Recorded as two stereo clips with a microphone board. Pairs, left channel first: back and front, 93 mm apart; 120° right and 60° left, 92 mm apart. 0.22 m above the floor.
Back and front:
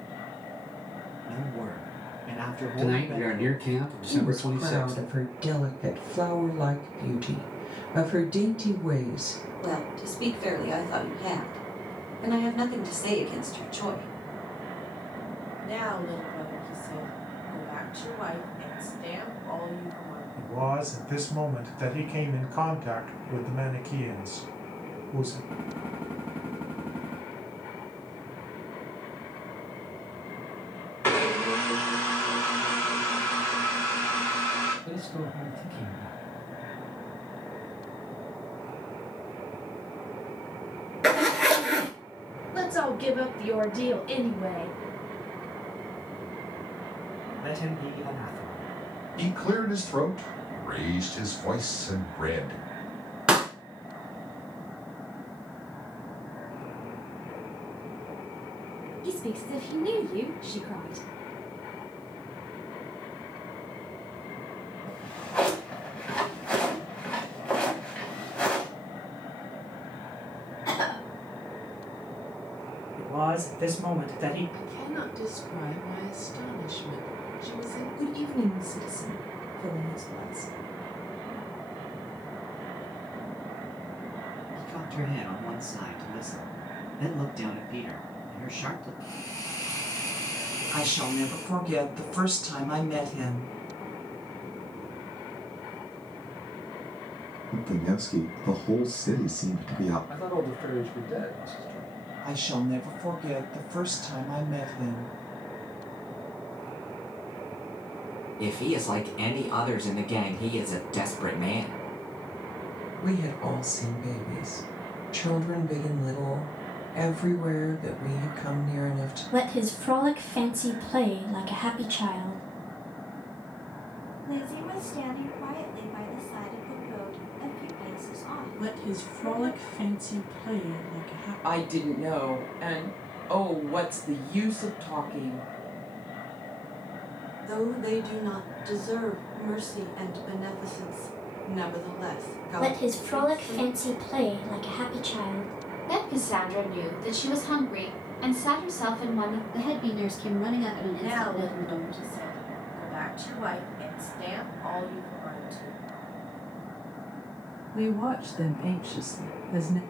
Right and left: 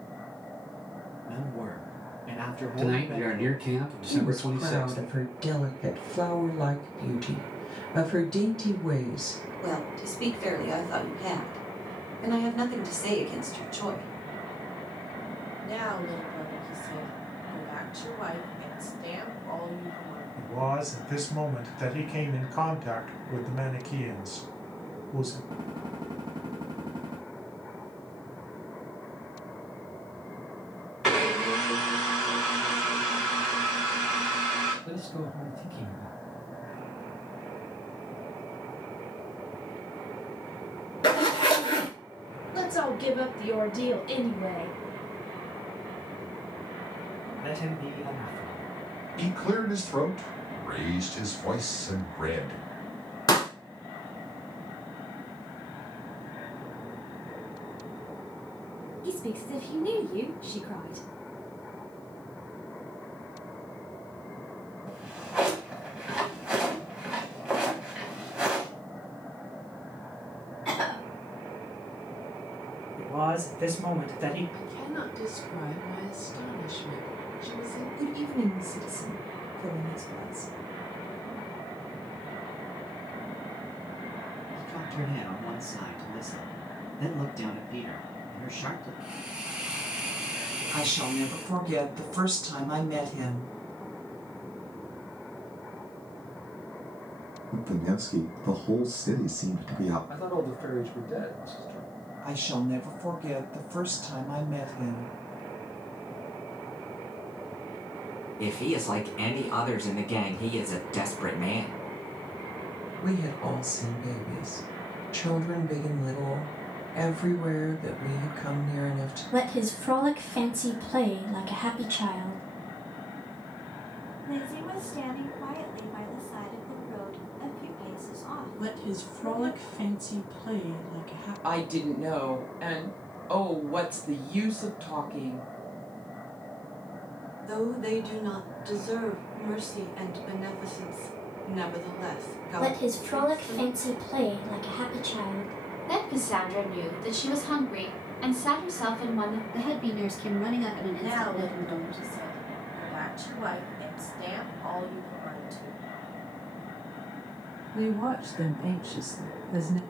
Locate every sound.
1.3 s a man speaking: 80° right, 1.3 m; by 3.8 s 140° left, 1.4 m
2.8 s a man speaking: 130° left, 1.5 m
4.1 s a woman speaking: 45° right, 1.3 m
9.6 s a woman speaking: 175° right, 1.8 m
15.6 s a woman speaking: 120° right, 1.9 m
20.4 s a man speaking: 25° right, 1.0 m
25.5 s a gunshot: 65° left, 0.7 m
31.0 s a blender: 155° left, 1.6 m
34.9 s a man speaking: 105° right, 2.0 m
41.0 s a zipper: 90° right, 0.6 m
42.5 s a woman speaking: 120° right, 1.7 m
47.4 s a man speaking: 170° right, 1.8 m
49.2 s a man speaking: 170° left, 1.8 m
53.3 s a pop: 80° right, 0.8 m
59.0 s a woman speaking: 130° right, 0.9 m
64.9 s a drawer: 125° left, 0.8 m
70.7 s a cough: 165° left, 1.4 m
73.0 s a man speaking: 20° left, 1.0 m
74.5 s a woman speaking: 160° right, 1.7 m
78.0 s a woman speaking: 10° left, 1.4 m
84.5 s a man speaking: 95° right, 1.3 m
89.0 s a hiss: 140° left, 0.7 m
90.7 s a woman speaking: 85° left, 1.9 m
97.5 s a man speaking: 105° left, 1.3 m
100.1 s a man speaking: 140° right, 1.1 m
102.2 s a woman speaking: straight ahead, 1.7 m
108.4 s a man speaking: 175° right, 1.8 m
113.0 s a woman speaking: straight behind, 1.8 m
119.3 s a woman speaking: 30° left, 1.1 m
124.3 s a woman speaking: straight behind, 2.0 m
128.6 s a woman speaking: 145° right, 2.0 m
131.4 s a woman speaking: 15° left, 1.0 m
137.5 s a woman speaking: 175° left, 1.8 m
142.6 s a woman speaking: 75° left, 1.6 m
145.9 s a woman speaking: straight behind, 1.4 m
149.5 s a woman speaking: 170° left, 1.7 m
151.0 s a woman speaking: 60° left, 1.3 m
157.7 s a woman speaking: 35° left, 1.7 m